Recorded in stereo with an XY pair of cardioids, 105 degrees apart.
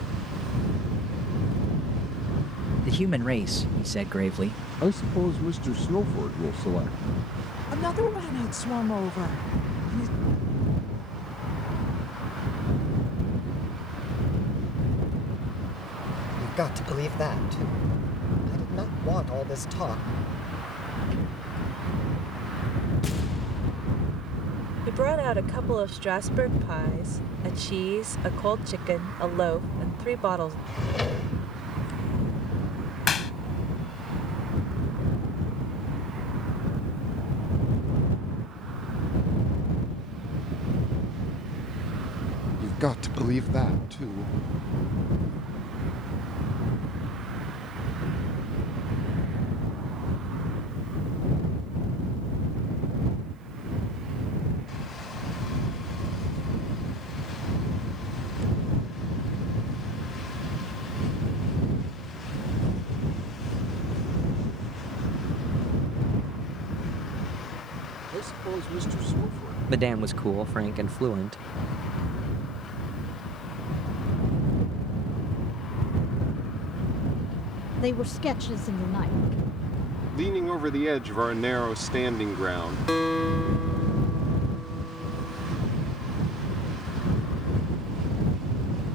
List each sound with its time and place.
2.9 s a man speaking: 15° left; by 4.6 s 25° right
4.8 s a man speaking: 30° left
7.7 s a woman speaking: 40° left
16.4 s a man speaking: 40° left
23.0 s an explosion: 30° left
24.9 s a woman speaking: 65° right
30.7 s a drawer: 20° left
33.1 s a clap: 50° left
42.6 s a man speaking: 15° left
68.1 s a man speaking: 55° right
69.7 s a man speaking: 45° right
77.8 s a man speaking: 50° left
80.1 s a man speaking: 10° right
82.9 s a guitar: 10° left